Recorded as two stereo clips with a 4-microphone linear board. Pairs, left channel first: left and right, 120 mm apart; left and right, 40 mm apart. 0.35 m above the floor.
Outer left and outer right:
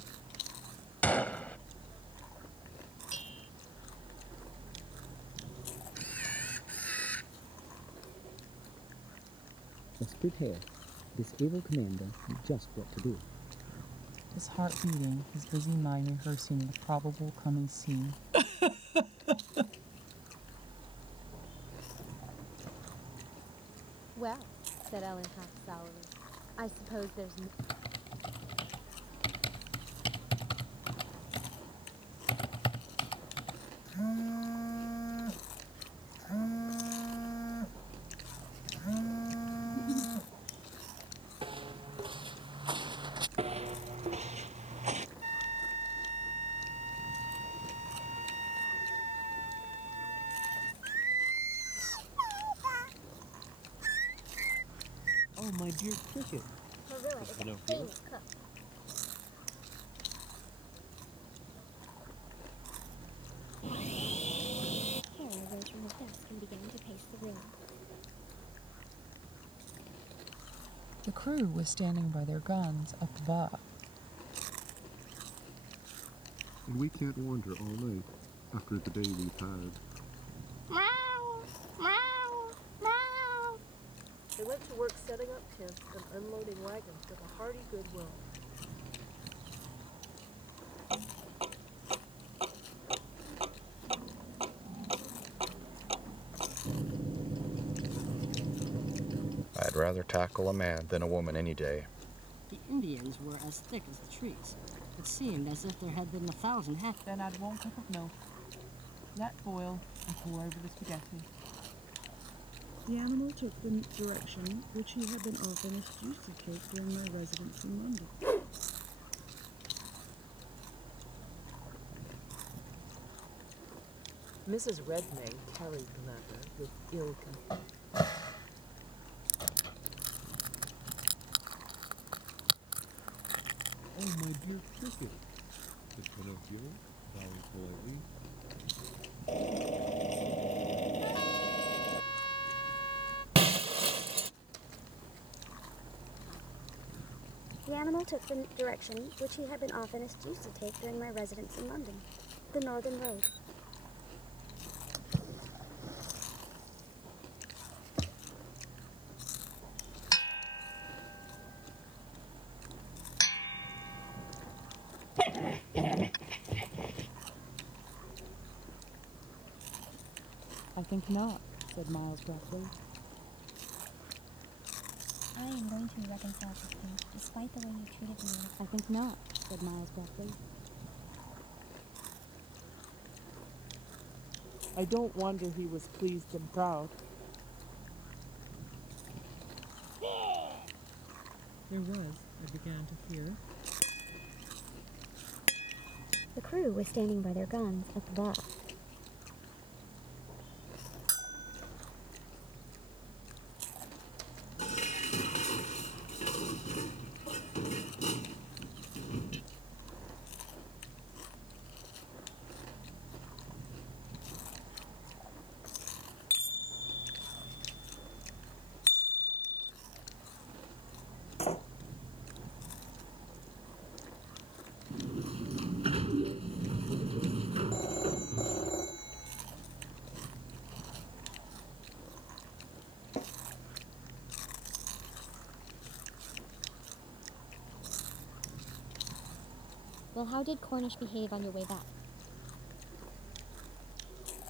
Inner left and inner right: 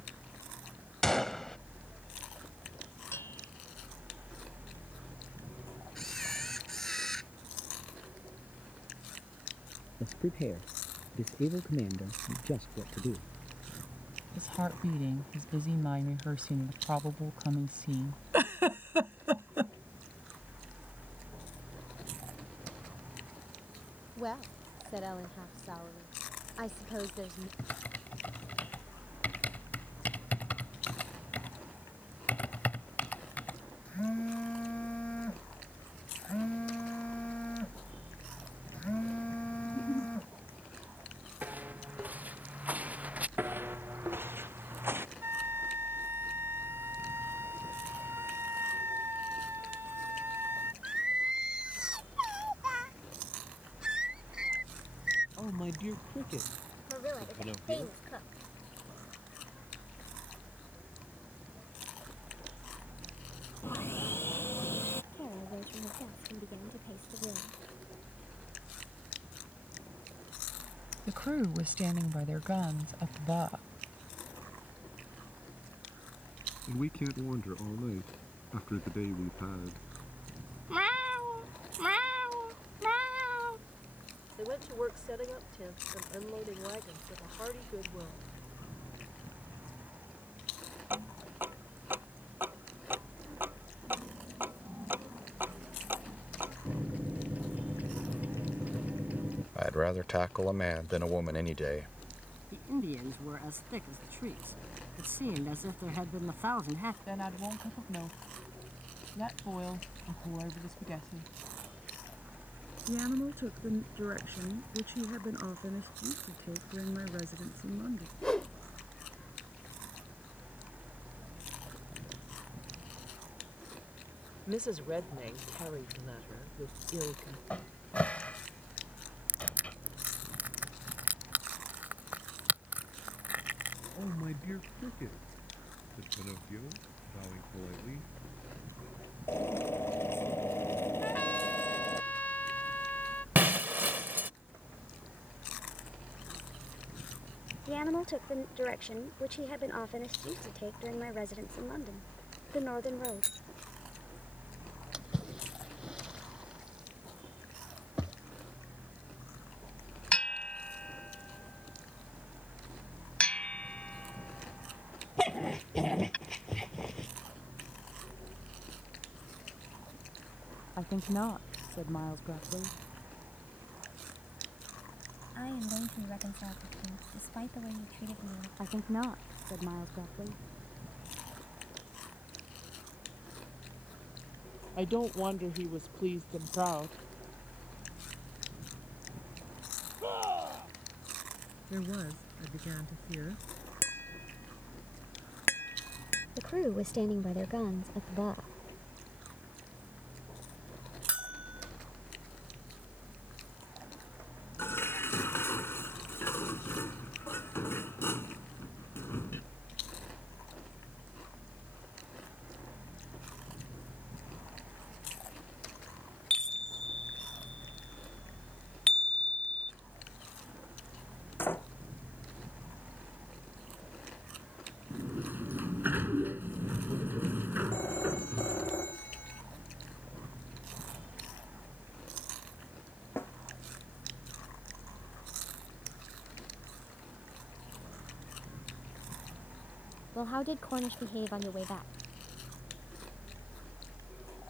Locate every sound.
1.0 s a gunshot: 15° left (ahead or behind)
3.1 s a bell: 80° left
6.0 s a camera shutter: 10° left (ahead or behind)
10.0 s a man speaking: 30° left (ahead or behind)
14.4 s a woman speaking: 35° right (ahead or behind)
18.3 s a giggle: 65° right (ahead or behind)
24.2 s a woman speaking: 10° right (ahead or behind)
27.6 s typing on a keyboard: 45° left (ahead or behind)
33.9 s a phone buzzing: 30° left (ahead or behind)
39.6 s a giggle: 55° left (ahead or behind)
41.4 s footsteps: 45° right (ahead or behind); by 43.3 s 40° right (ahead or behind)
43.4 s footsteps: 55° right (ahead or behind); by 45.1 s 70° right (ahead or behind)
45.2 s a flute: 80° right
50.8 s singing: 25° right (ahead or behind)
55.4 s a man speaking: 15° left (ahead or behind)
56.9 s a woman speaking: 35° left (ahead or behind)
63.6 s sawing: 70° left (ahead or behind)
65.1 s a woman speaking: 65° left (ahead or behind)
71.1 s a woman speaking: 40° right (ahead or behind)
76.7 s a man speaking: 30° left (ahead or behind)
80.7 s a cat meowing: 35° right (ahead or behind)
84.4 s a woman speaking: 20° right (ahead or behind)
90.9 s ticking: 55° right (ahead or behind)
96.7 s a microwave: 40° right (ahead or behind)
99.5 s a man speaking: 10° left (ahead or behind)
102.5 s a man speaking: 60° right (ahead or behind)
107.1 s a woman speaking: 10° left (ahead or behind)
112.9 s a woman speaking: 70° right (ahead or behind)
118.2 s a whoosh: 20° left (ahead or behind)
124.5 s a woman speaking: 25° right (ahead or behind)
127.5 s a cupboard door: 35° left (ahead or behind)
129.3 s crushing: 45° right (ahead or behind)
133.9 s a man speaking: 50° left (ahead or behind)
139.3 s a drill: 80° left
141.0 s a trumpet: 45° left (ahead or behind)
143.3 s breaking glass: 50° right (ahead or behind)
147.7 s a woman speaking: 25° left (ahead or behind)
153.0 s a bicycle bell: 15° right (ahead or behind)
154.9 s a splash: 20° right (ahead or behind)
160.1 s a bell: 30° left (ahead or behind)
165.2 s a dog barking: 10° left (ahead or behind)
170.8 s a woman speaking: 70° left (ahead or behind)
175.3 s a woman speaking: 50° left (ahead or behind)
178.6 s a woman speaking: 65° right (ahead or behind)
184.8 s a woman speaking: 25° right (ahead or behind)
190.0 s a scream: 85° right
191.7 s a woman speaking: 75° right (ahead or behind)
193.8 s tapping: 65° left (ahead or behind)
196.4 s a woman speaking: 15° left (ahead or behind)
201.1 s a bell: 35° right (ahead or behind)
204.6 s dishes clattering: 75° left (ahead or behind)
216.3 s a chime: 25° left (ahead or behind)
221.4 s a door slam: 60° left (ahead or behind)
224.9 s a sliding door: 60° right (ahead or behind)
227.7 s a phone ringing: 50° left (ahead or behind)
233.2 s a snare drum: 65° left (ahead or behind)
240.2 s a woman speaking: 50° left (ahead or behind)